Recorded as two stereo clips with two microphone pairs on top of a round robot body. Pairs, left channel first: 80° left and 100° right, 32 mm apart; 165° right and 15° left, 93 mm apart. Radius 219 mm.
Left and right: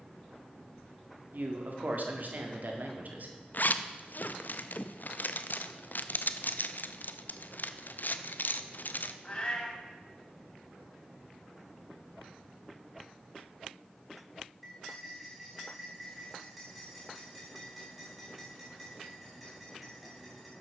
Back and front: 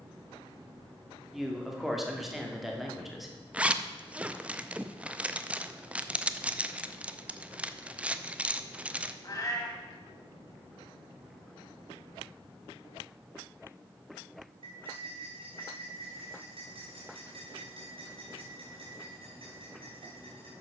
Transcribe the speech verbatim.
You, of course, understand the dead languages.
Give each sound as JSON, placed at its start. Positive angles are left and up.
{"t": 1.3, "sound": "a man speaking", "azimuth_deg": -75, "distance_m": 2.0}
{"t": 3.5, "sound": "a zipper", "azimuth_deg": 90, "distance_m": 0.7}
{"t": 9.2, "sound": "a cat meowing", "azimuth_deg": 140, "distance_m": 2.0}
{"t": 14.6, "sound": "cutlery clinking", "azimuth_deg": -10, "distance_m": 4.0}